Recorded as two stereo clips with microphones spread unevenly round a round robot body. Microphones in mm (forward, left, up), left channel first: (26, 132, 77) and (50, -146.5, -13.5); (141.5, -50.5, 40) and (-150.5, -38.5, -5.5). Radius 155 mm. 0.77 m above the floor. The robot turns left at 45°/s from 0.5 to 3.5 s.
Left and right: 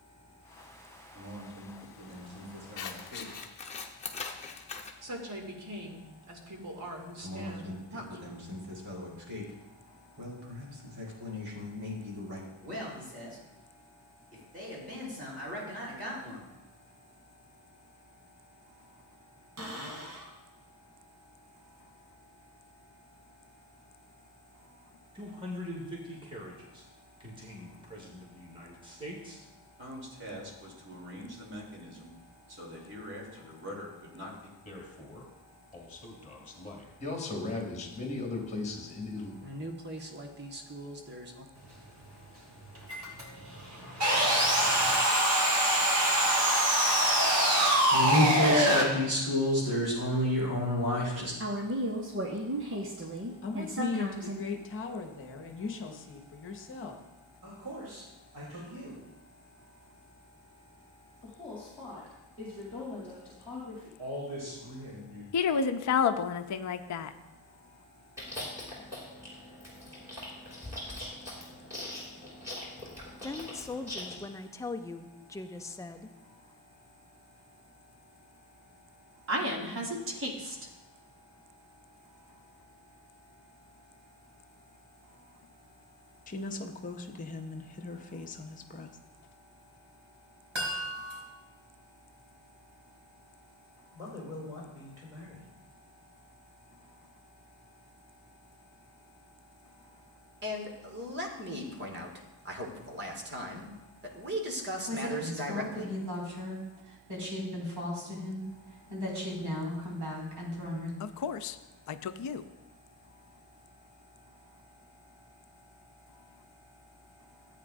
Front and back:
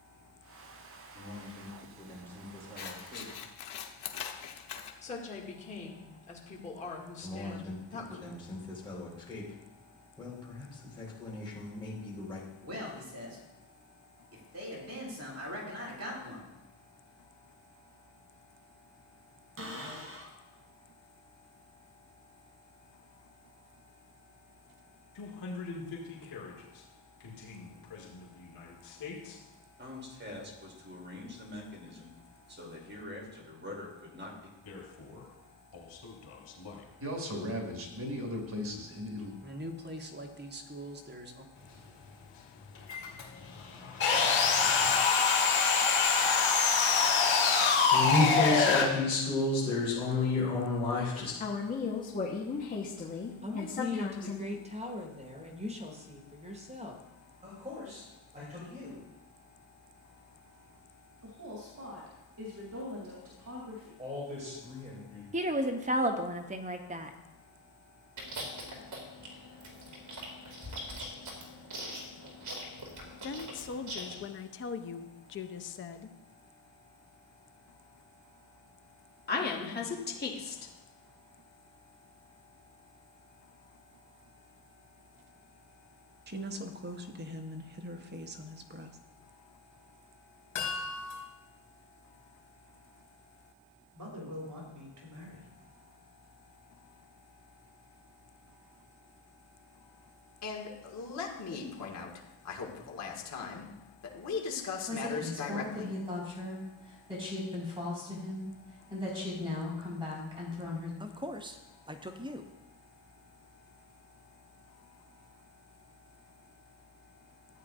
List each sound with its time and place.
1.1 s a man speaking: 40° right, 2.5 m; by 3.3 s 135° right, 2.5 m
2.8 s scissors: 60° left, 1.0 m; by 4.9 s 30° left, 1.0 m
5.0 s a woman speaking: 70° right, 2 m
7.2 s a man speaking: 80° right, 4 m
12.6 s a man speaking: 145° right, 4 m
19.6 s a cupboard door: 130° right, 2 m
25.1 s a man speaking: 15° right, 2 m
29.8 s a man speaking: 130° right, 3 m
34.6 s a man speaking: 20° left, 3.5 m
37.0 s a man speaking: 170° left, 1.7 m
39.4 s a man speaking: 130° right, 1.2 m
41.5 s a microwave: 50° right, 3.5 m
44.0 s sawing: 55° right, 2.5 m
47.9 s a man speaking: 75° right, 4.5 m
51.4 s a woman speaking: 65° right, 1.1 m
53.4 s a woman speaking: 140° left, 1.2 m
57.4 s a man speaking: 115° right, 3 m
61.2 s a woman speaking: 175° left, 2 m
64.0 s a man speaking: 115° right, 3 m
65.3 s a woman speaking: 130° left, 0.6 m
68.2 s chewing: 160° right, 2.5 m
73.2 s a woman speaking: 10° right, 0.7 m
79.3 s a woman speaking: 60° right, 2 m
86.3 s a woman speaking: 170° left, 0.8 m
90.5 s a chime: 35° right, 4.5 m
93.9 s a man speaking: 160° right, 4 m
100.4 s a man speaking: 40° right, 2 m
104.9 s a woman speaking: 110° right, 4.5 m
111.0 s a man speaking: 120° left, 0.6 m